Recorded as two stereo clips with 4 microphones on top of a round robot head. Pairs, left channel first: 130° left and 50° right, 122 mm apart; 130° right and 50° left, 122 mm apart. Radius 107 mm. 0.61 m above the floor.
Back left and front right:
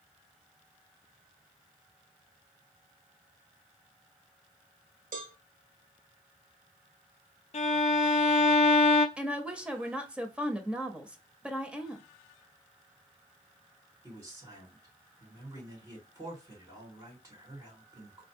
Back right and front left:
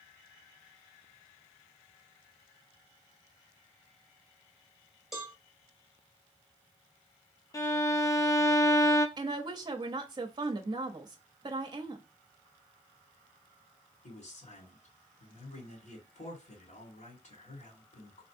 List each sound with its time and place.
5.1 s a cowbell: 40° right, 1.0 m
7.5 s a violin: 165° left, 0.5 m
9.2 s a woman speaking: 30° left, 0.8 m
14.0 s a man speaking: 115° right, 2.5 m